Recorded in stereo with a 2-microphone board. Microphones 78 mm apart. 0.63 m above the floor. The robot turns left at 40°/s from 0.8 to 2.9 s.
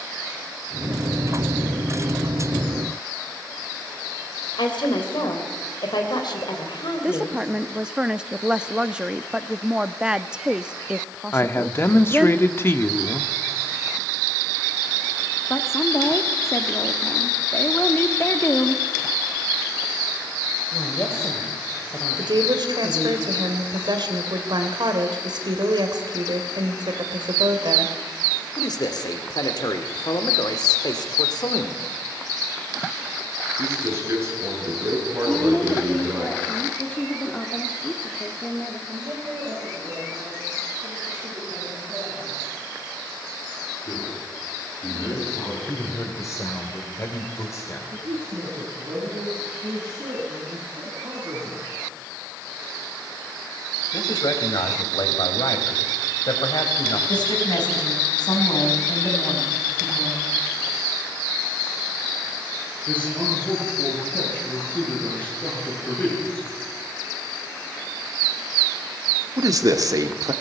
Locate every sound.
4.6 s a woman speaking: 75° left (ahead or behind), 2.5 m
7.0 s a woman speaking: 10° right (ahead or behind), 0.5 m
11.3 s a man speaking: 30° left (ahead or behind), 1.0 m
15.5 s a woman speaking: 35° left (ahead or behind), 1.4 m
20.7 s a woman speaking: 30° left (ahead or behind), 2.5 m
22.2 s a woman speaking: 70° right (ahead or behind), 2.5 m
28.6 s a man speaking: 60° left (ahead or behind), 1.6 m
33.6 s a man speaking: 35° right (ahead or behind), 6.5 m
35.3 s a woman speaking: 20° left (ahead or behind), 1.5 m
38.9 s a woman speaking: 40° right (ahead or behind), 9 m
43.9 s a man speaking: 75° left (ahead or behind), 7 m
45.7 s a man speaking: 40° left (ahead or behind), 2.5 m
47.9 s a man speaking: 55° right (ahead or behind), 5 m
53.9 s a man speaking: 65° left (ahead or behind), 3 m
57.1 s a woman speaking: 65° left (ahead or behind), 4.5 m
62.9 s a man speaking: 15° left (ahead or behind), 8.5 m
69.4 s a man speaking: 50° right (ahead or behind), 1.4 m